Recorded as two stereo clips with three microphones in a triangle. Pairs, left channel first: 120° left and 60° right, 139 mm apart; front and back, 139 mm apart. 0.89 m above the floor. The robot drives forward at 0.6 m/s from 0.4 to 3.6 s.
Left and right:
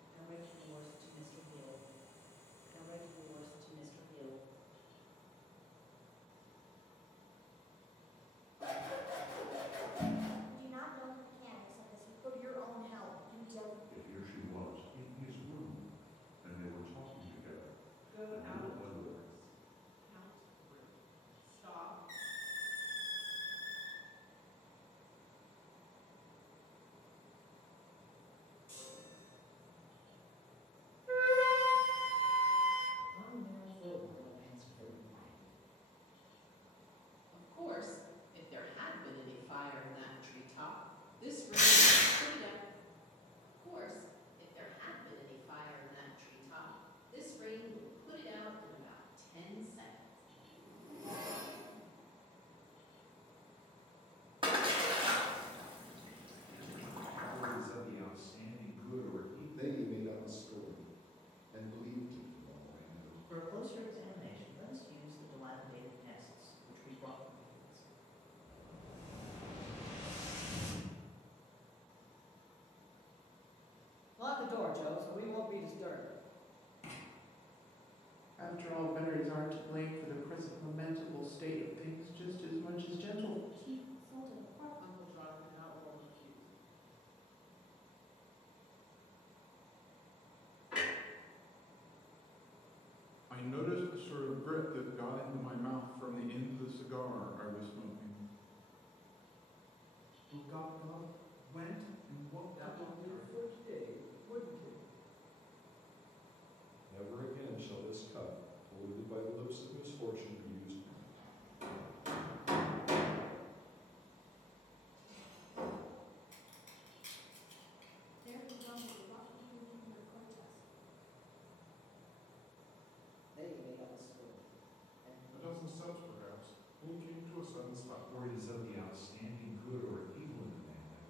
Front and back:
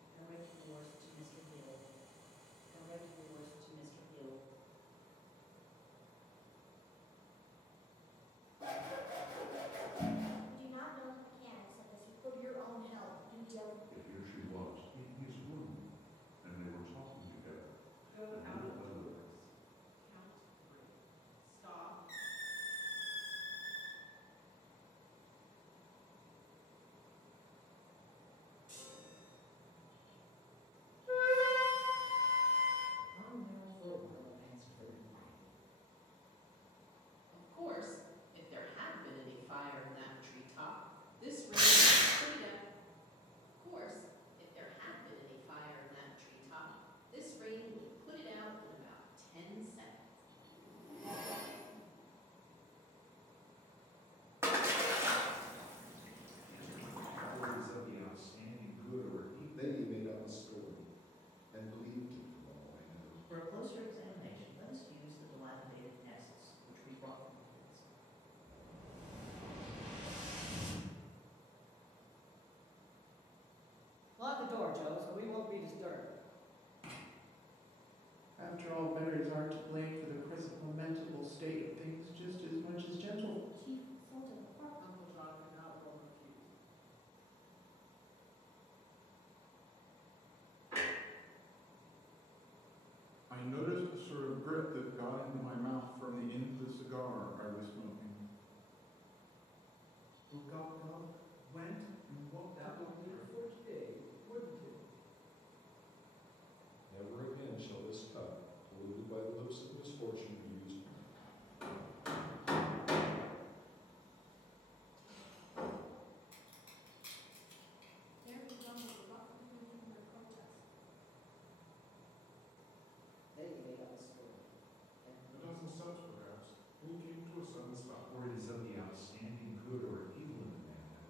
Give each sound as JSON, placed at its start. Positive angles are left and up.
{"t": 0.1, "sound": "a woman speaking", "azimuth_deg": -10, "distance_m": 1.5}
{"t": 2.7, "sound": "a woman speaking", "azimuth_deg": 140, "distance_m": 1.6}
{"t": 8.6, "sound": "scissors", "azimuth_deg": -130, "distance_m": 1.4}
{"t": 10.5, "sound": "a woman speaking", "azimuth_deg": -5, "distance_m": 0.7}
{"t": 12.2, "sound": "a woman speaking", "azimuth_deg": -135, "distance_m": 0.8}
{"t": 13.9, "sound": "a man speaking", "azimuth_deg": -130, "distance_m": 0.7}
{"t": 18.1, "sound": "a woman speaking", "azimuth_deg": -130, "distance_m": 1.2}
{"t": 22.1, "sound": "a squeak", "azimuth_deg": -70, "distance_m": 0.8}
{"t": 28.7, "sound": "a chime", "azimuth_deg": -170, "distance_m": 1.3}
{"t": 31.1, "sound": "a flute", "azimuth_deg": -135, "distance_m": 1.1}
{"t": 33.0, "sound": "a man speaking", "azimuth_deg": -160, "distance_m": 1.8}
{"t": 37.3, "sound": "a woman speaking", "azimuth_deg": 150, "distance_m": 1.4}
{"t": 41.5, "sound": "a drill", "azimuth_deg": 130, "distance_m": 0.6}
{"t": 43.4, "sound": "a woman speaking", "azimuth_deg": -175, "distance_m": 1.7}
{"t": 50.3, "sound": "a zipper", "azimuth_deg": -105, "distance_m": 0.9}
{"t": 54.4, "sound": "a splash", "azimuth_deg": -110, "distance_m": 0.6}
{"t": 57.3, "sound": "a man speaking", "azimuth_deg": 160, "distance_m": 1.5}
{"t": 59.5, "sound": "a man speaking", "azimuth_deg": -100, "distance_m": 1.3}
{"t": 63.3, "sound": "a man speaking", "azimuth_deg": -135, "distance_m": 1.6}
{"t": 68.5, "sound": "an explosion", "azimuth_deg": 160, "distance_m": 1.1}
{"t": 74.2, "sound": "a man speaking", "azimuth_deg": 155, "distance_m": 0.6}
{"t": 76.8, "sound": "writing", "azimuth_deg": 140, "distance_m": 0.9}
{"t": 78.4, "sound": "a woman speaking", "azimuth_deg": -165, "distance_m": 0.7}
{"t": 83.5, "sound": "a woman speaking", "azimuth_deg": -55, "distance_m": 0.6}
{"t": 84.8, "sound": "a woman speaking", "azimuth_deg": 145, "distance_m": 1.8}
{"t": 90.7, "sound": "a clunk", "azimuth_deg": -145, "distance_m": 1.8}
{"t": 93.3, "sound": "a man speaking", "azimuth_deg": -175, "distance_m": 0.5}
{"t": 100.3, "sound": "a man speaking", "azimuth_deg": -105, "distance_m": 1.3}
{"t": 102.5, "sound": "a man speaking", "azimuth_deg": -100, "distance_m": 1.1}
{"t": 106.9, "sound": "a man speaking", "azimuth_deg": 0, "distance_m": 0.6}
{"t": 110.9, "sound": "hammering", "azimuth_deg": -85, "distance_m": 0.7}
{"t": 116.3, "sound": "a crack", "azimuth_deg": 135, "distance_m": 1.1}
{"t": 118.2, "sound": "a woman speaking", "azimuth_deg": 130, "distance_m": 1.0}
{"t": 123.3, "sound": "a man speaking", "azimuth_deg": -25, "distance_m": 0.9}
{"t": 125.3, "sound": "a man speaking", "azimuth_deg": -110, "distance_m": 1.4}
{"t": 128.1, "sound": "a man speaking", "azimuth_deg": 155, "distance_m": 1.9}